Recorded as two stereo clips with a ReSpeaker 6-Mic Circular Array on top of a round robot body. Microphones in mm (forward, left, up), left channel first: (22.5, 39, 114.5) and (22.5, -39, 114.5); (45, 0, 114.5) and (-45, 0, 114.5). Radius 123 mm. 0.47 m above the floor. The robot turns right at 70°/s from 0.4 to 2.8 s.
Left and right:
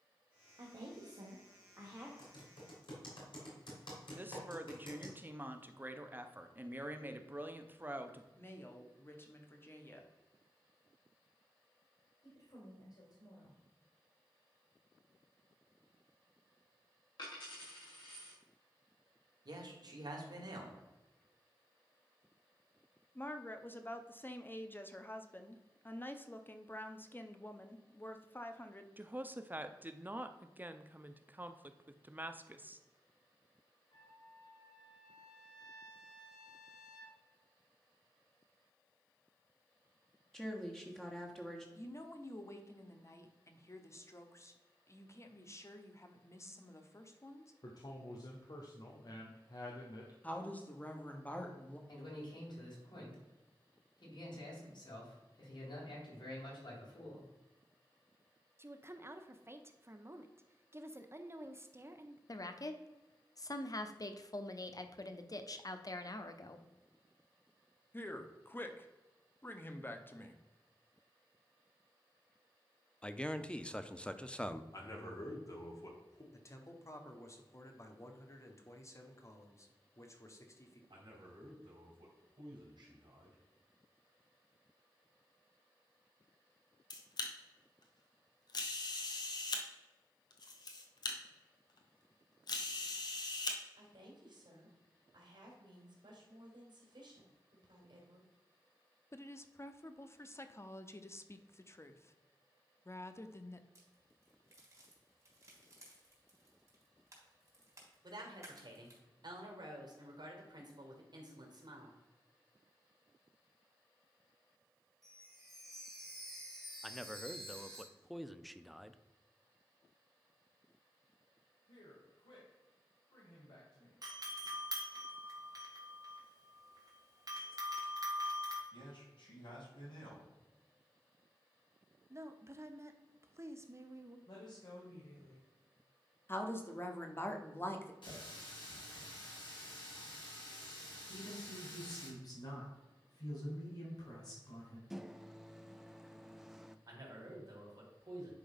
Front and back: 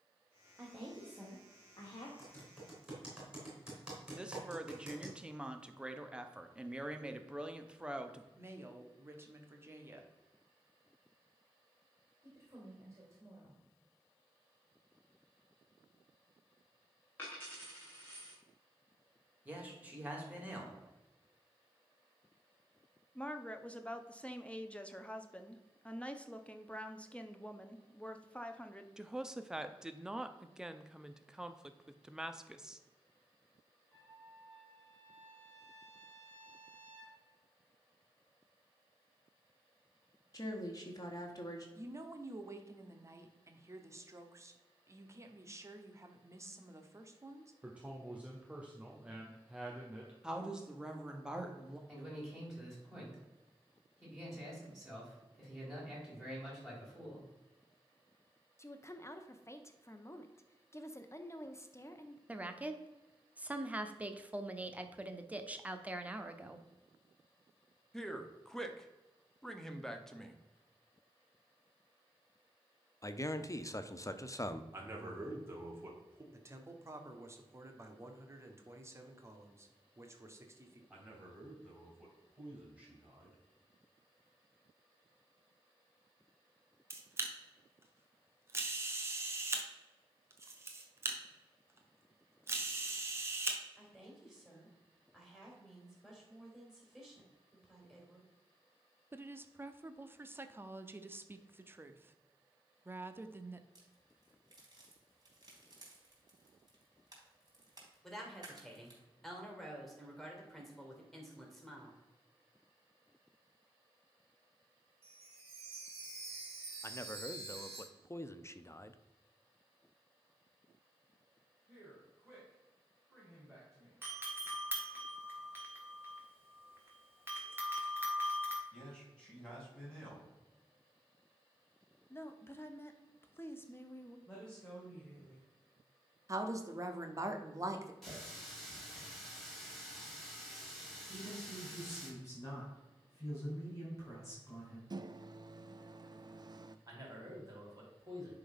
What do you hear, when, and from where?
0.6 s a woman speaking: 110° right, 1.8 m; by 2.1 s 5° right, 1.8 m
2.2 s typing on a keyboard: 55° left, 3.5 m; by 5.2 s 100° left, 3.5 m
4.2 s a woman speaking: 115° right, 1.0 m
8.3 s a woman speaking: 135° left, 1.6 m
12.2 s a woman speaking: 115° left, 3 m
17.2 s a dropped coin: 70° left, 3.5 m
19.4 s a man speaking: 110° right, 2.5 m
23.1 s a woman speaking: 65° left, 0.9 m
29.0 s a woman speaking: 105° right, 0.8 m
33.9 s a trumpet: 90° left, 4.5 m
40.3 s a woman speaking: 10° left, 1.6 m
41.8 s a woman speaking: 130° left, 1.3 m
47.6 s a man speaking: 105° left, 1.3 m
50.2 s a woman speaking: 115° left, 1.3 m
51.9 s a man speaking: 90° left, 4 m
58.6 s a woman speaking: 45° right, 0.9 m
62.3 s a woman speaking: 110° left, 1.0 m
67.9 s a man speaking: 80° left, 1.1 m
73.0 s a man speaking: 20° left, 0.8 m
74.7 s a man speaking: 120° left, 1.8 m
76.3 s a man speaking: 130° left, 1.5 m
80.9 s a man speaking: 105° right, 3.5 m
86.9 s a camera shutter: 120° left, 1.3 m
93.8 s a woman speaking: 95° right, 3.5 m
99.1 s a woman speaking: 125° left, 0.8 m
103.8 s a crack: 135° right, 3.5 m
108.0 s a woman speaking: 90° right, 2.5 m
115.0 s a chime: straight behind, 1.9 m
116.8 s a man speaking: straight ahead, 0.7 m
121.7 s a man speaking: 90° left, 3 m
124.0 s a doorbell: 120° right, 2.5 m
128.7 s a man speaking: 80° left, 4 m
132.1 s a woman speaking: 55° right, 1.2 m
134.3 s a woman speaking: 80° left, 3 m
136.3 s a woman speaking: 140° left, 1.1 m
138.0 s a running tap: 85° left, 4 m
141.1 s a man speaking: 60° left, 4.5 m
144.9 s a microwave: 175° right, 0.6 m
146.9 s a man speaking: 130° right, 3 m